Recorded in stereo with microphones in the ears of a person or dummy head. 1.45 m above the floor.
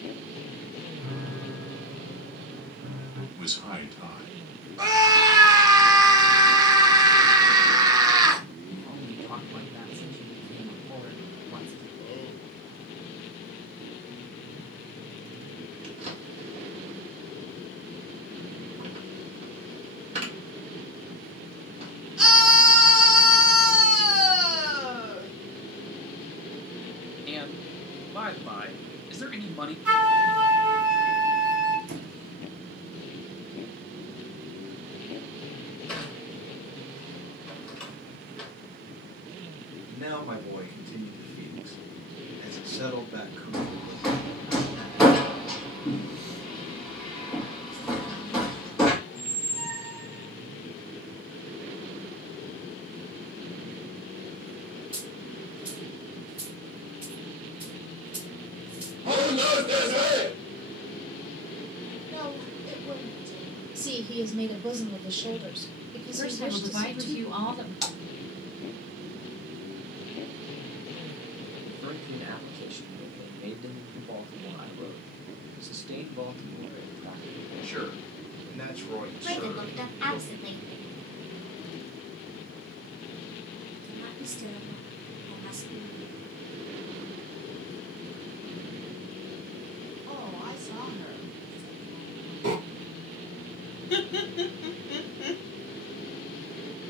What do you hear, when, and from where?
1.0 s a piano: 75° right (ahead or behind), 0.9 m
3.4 s a man speaking: 30° right (ahead or behind), 1.2 m
4.8 s a scream: 25° right (ahead or behind), 0.6 m
8.7 s a man speaking: 10° right (ahead or behind), 1.2 m
12.0 s a man speaking: 45° left (ahead or behind), 0.7 m
15.8 s a drawer: 40° right (ahead or behind), 1.1 m
22.2 s a scream: 5° right (ahead or behind), 1.9 m
27.3 s a man speaking: centre (ahead or behind), 0.6 m
29.9 s a flute: 5° right (ahead or behind), 1.5 m
31.9 s a squeak: 60° right (ahead or behind), 0.7 m
35.9 s a sliding door: 5° left (ahead or behind), 1.2 m
39.9 s a man speaking: 50° right (ahead or behind), 1.1 m
43.5 s hammering: 5° left (ahead or behind), 1.5 m
49.1 s a squeak: 65° right (ahead or behind), 0.9 m
54.9 s a dropped coin: 5° right (ahead or behind), 2.0 m
59.0 s a shout: 30° right (ahead or behind), 0.8 m
62.1 s a woman speaking: 10° right (ahead or behind), 1.5 m
63.8 s a woman speaking: 30° right (ahead or behind), 1.3 m
66.2 s a woman speaking: 45° right (ahead or behind), 1.1 m
67.8 s a splash: centre (ahead or behind), 1.4 m
71.6 s a man speaking: 45° right (ahead or behind), 0.9 m
77.6 s a man speaking: 5° left (ahead or behind), 1.0 m
79.2 s a woman speaking: centre (ahead or behind), 1.0 m
83.8 s a woman speaking: 55° right (ahead or behind), 1.6 m
90.1 s a woman speaking: 25° right (ahead or behind), 1.2 m
92.4 s breathing: 50° right (ahead or behind), 1.7 m
93.9 s laughter: 70° left (ahead or behind), 0.7 m